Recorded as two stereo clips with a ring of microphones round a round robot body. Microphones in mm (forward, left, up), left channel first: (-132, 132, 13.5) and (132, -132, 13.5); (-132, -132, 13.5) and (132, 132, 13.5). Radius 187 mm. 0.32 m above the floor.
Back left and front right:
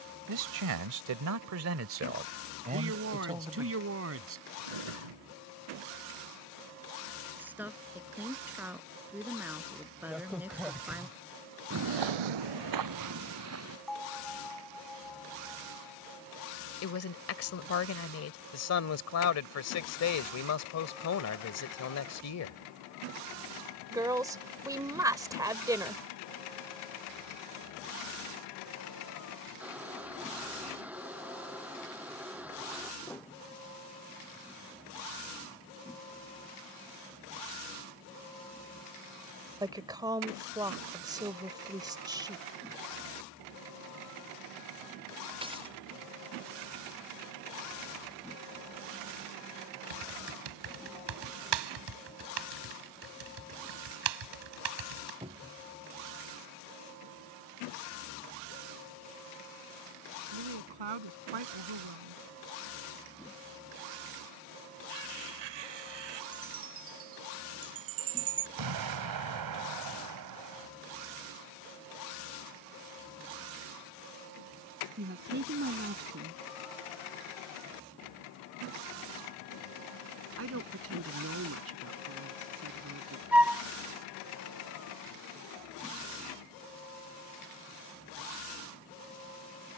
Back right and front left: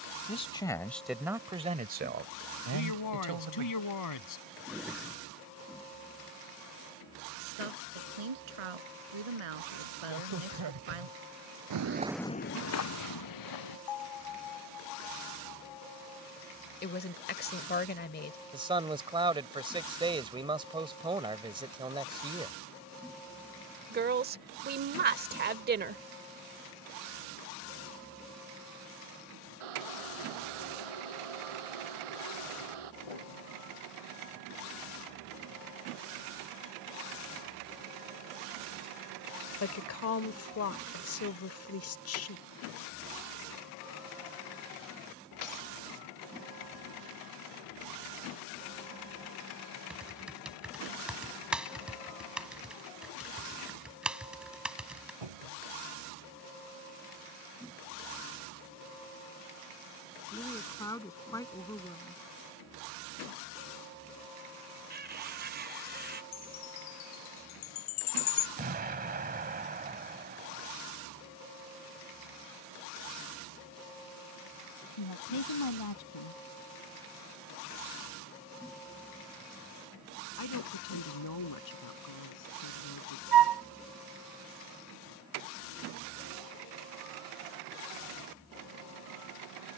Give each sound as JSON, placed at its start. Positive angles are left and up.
{"t": 0.3, "sound": "a man speaking", "azimuth_deg": -65}
{"t": 2.7, "sound": "a man speaking", "azimuth_deg": -100}
{"t": 4.6, "sound": "a drawer", "azimuth_deg": -40}
{"t": 7.4, "sound": "a woman speaking", "azimuth_deg": 40}
{"t": 10.1, "sound": "a crack", "azimuth_deg": 40}
{"t": 11.7, "sound": "footsteps", "azimuth_deg": 10}
{"t": 13.9, "sound": "a bell", "azimuth_deg": -135}
{"t": 16.8, "sound": "a woman speaking", "azimuth_deg": 170}
{"t": 18.5, "sound": "a man speaking", "azimuth_deg": 115}
{"t": 23.9, "sound": "a woman speaking", "azimuth_deg": 25}
{"t": 29.6, "sound": "boiling", "azimuth_deg": 40}
{"t": 33.0, "sound": "a piano", "azimuth_deg": -140}
{"t": 39.6, "sound": "a woman speaking", "azimuth_deg": -120}
{"t": 45.4, "sound": "breaking glass", "azimuth_deg": -120}
{"t": 49.9, "sound": "typing on a keyboard", "azimuth_deg": -40}
{"t": 55.2, "sound": "a cupboard door", "azimuth_deg": 30}
{"t": 60.3, "sound": "a woman speaking", "azimuth_deg": -55}
{"t": 64.9, "sound": "cutlery clinking", "azimuth_deg": -20}
{"t": 66.3, "sound": "a chime", "azimuth_deg": -100}
{"t": 68.6, "sound": "an explosion", "azimuth_deg": -20}
{"t": 75.0, "sound": "a woman speaking", "azimuth_deg": -105}
{"t": 80.4, "sound": "a woman speaking", "azimuth_deg": -100}
{"t": 83.3, "sound": "a flute", "azimuth_deg": 40}